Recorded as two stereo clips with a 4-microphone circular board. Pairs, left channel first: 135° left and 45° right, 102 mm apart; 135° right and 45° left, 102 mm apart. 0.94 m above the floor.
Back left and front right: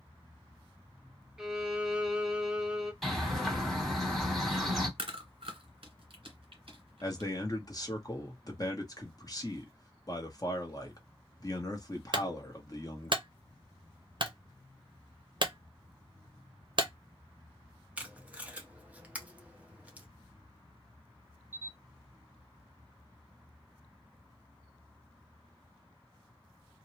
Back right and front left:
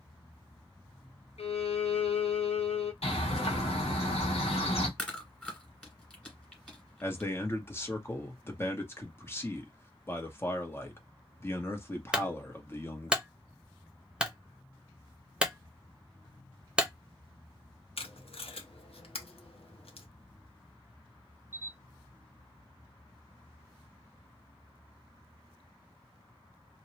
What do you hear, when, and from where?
1.4 s a violin: 130° right, 0.6 m
3.0 s a bird: 135° right, 1.3 m
5.0 s chewing: 60° right, 1.5 m
7.0 s a man speaking: 170° left, 0.9 m
12.1 s a clunk: 35° right, 0.6 m
18.0 s tape being pulled: 120° right, 0.7 m
21.5 s a camera shutter: 5° left, 0.5 m